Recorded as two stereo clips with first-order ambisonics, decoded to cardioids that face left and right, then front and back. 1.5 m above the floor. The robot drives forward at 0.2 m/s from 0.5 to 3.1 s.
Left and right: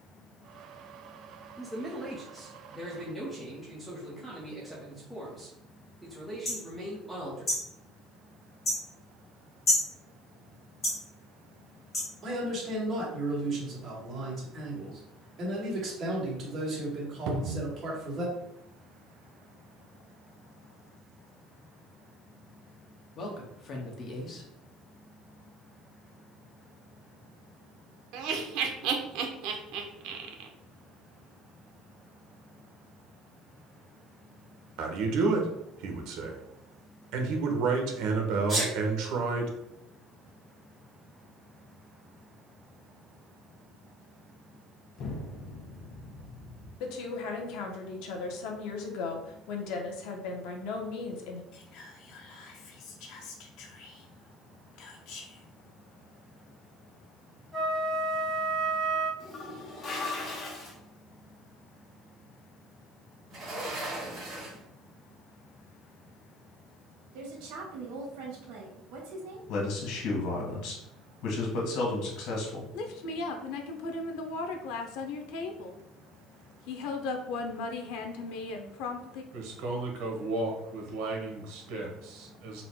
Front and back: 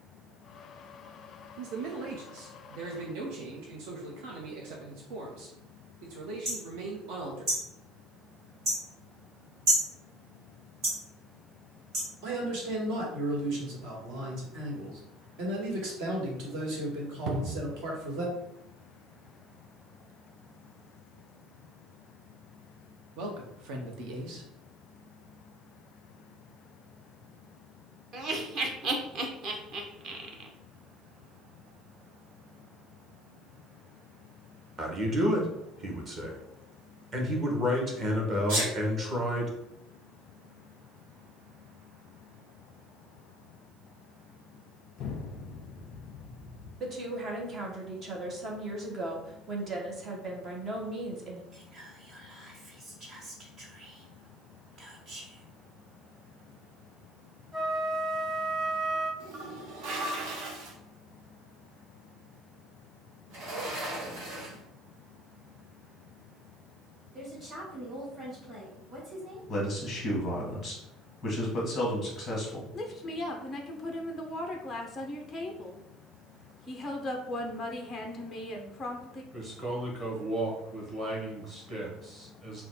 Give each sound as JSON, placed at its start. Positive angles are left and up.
{"t": 1.6, "sound": "a man speaking", "azimuth_deg": 180, "distance_m": 0.6}
{"t": 6.5, "sound": "hammering", "azimuth_deg": 150, "distance_m": 1.8}
{"t": 12.2, "sound": "a man speaking", "azimuth_deg": -155, "distance_m": 1.6}
{"t": 17.3, "sound": "a cupboard door", "azimuth_deg": -125, "distance_m": 0.5}
{"t": 23.2, "sound": "a woman speaking", "azimuth_deg": 145, "distance_m": 0.9}
{"t": 28.1, "sound": "laughter", "azimuth_deg": -125, "distance_m": 0.8}
{"t": 34.8, "sound": "a man speaking", "azimuth_deg": -115, "distance_m": 0.9}
{"t": 38.5, "sound": "a sneeze", "azimuth_deg": -170, "distance_m": 1.2}
{"t": 45.0, "sound": "an explosion", "azimuth_deg": 50, "distance_m": 0.8}
{"t": 46.8, "sound": "a woman speaking", "azimuth_deg": 115, "distance_m": 0.8}
{"t": 51.5, "sound": "whispering", "azimuth_deg": 120, "distance_m": 1.0}
{"t": 57.5, "sound": "a flute", "azimuth_deg": -165, "distance_m": 1.7}
{"t": 59.2, "sound": "a toilet flushing", "azimuth_deg": 145, "distance_m": 0.8}
{"t": 63.3, "sound": "a sliding door", "azimuth_deg": -145, "distance_m": 1.8}
{"t": 67.1, "sound": "a woman speaking", "azimuth_deg": -110, "distance_m": 1.8}
{"t": 69.5, "sound": "a man speaking", "azimuth_deg": 75, "distance_m": 1.5}
{"t": 72.7, "sound": "a woman speaking", "azimuth_deg": 80, "distance_m": 0.5}
{"t": 79.3, "sound": "a man speaking", "azimuth_deg": -110, "distance_m": 1.3}